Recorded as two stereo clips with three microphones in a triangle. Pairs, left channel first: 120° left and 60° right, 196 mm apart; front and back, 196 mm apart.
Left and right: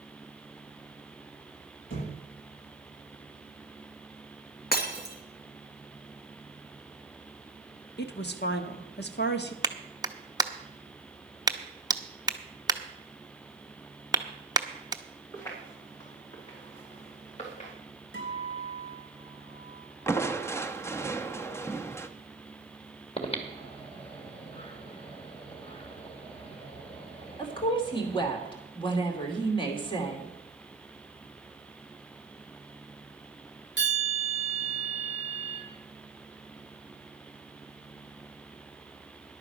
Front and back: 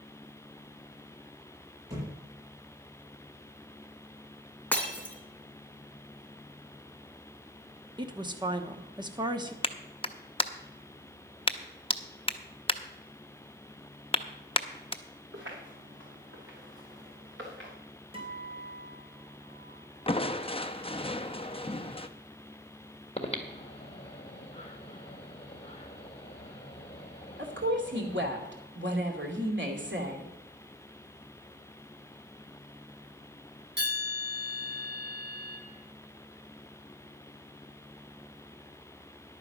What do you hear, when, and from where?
1.9 s a thud: 105° left, 7.5 m
4.7 s breaking glass: 80° left, 2.5 m
8.0 s a woman speaking: 115° left, 1.1 m
9.6 s a clap: 15° right, 0.7 m
15.3 s footsteps: 160° right, 4.5 m; by 17.7 s 175° left, 4.5 m
18.1 s a guitar: 120° left, 3 m
20.1 s crushing: 50° left, 0.6 m
23.2 s breathing: 60° left, 1.6 m
27.4 s a woman speaking: 175° right, 2.5 m
33.8 s a bell: 150° left, 6.5 m